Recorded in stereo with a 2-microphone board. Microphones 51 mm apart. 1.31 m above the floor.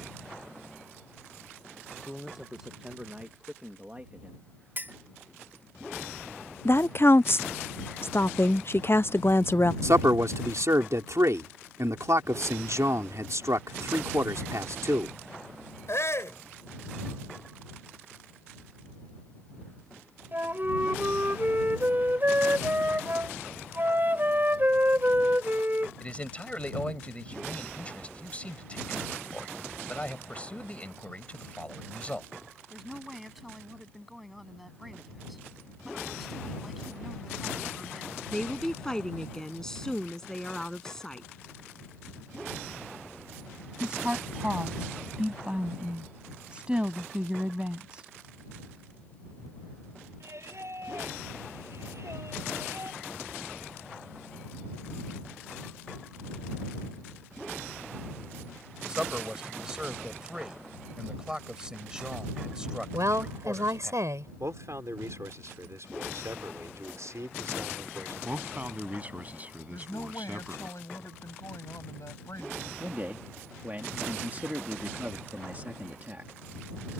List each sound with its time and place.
1.9 s a man speaking: 5° left (ahead or behind); by 4.5 s 30° right (ahead or behind)
4.8 s a clink: 40° right (ahead or behind)
6.7 s a woman speaking: 50° left (ahead or behind)
9.8 s a man speaking: 75° right (ahead or behind)
15.9 s a shout: 60° left (ahead or behind)
20.3 s a flute: 45° right (ahead or behind)
26.0 s a man speaking: 25° left (ahead or behind)
32.7 s a woman speaking: 5° right (ahead or behind)
38.3 s a woman speaking: 10° left (ahead or behind)
43.8 s a woman speaking: 20° right (ahead or behind)
50.2 s singing: 70° right (ahead or behind)
58.9 s a man speaking: 10° right (ahead or behind)
62.9 s a woman speaking: 80° right
64.4 s a man speaking: 75° right (ahead or behind)
68.2 s a man speaking: 30° right (ahead or behind)
69.7 s a woman speaking: 75° left (ahead or behind)
72.8 s a man speaking: 40° right (ahead or behind)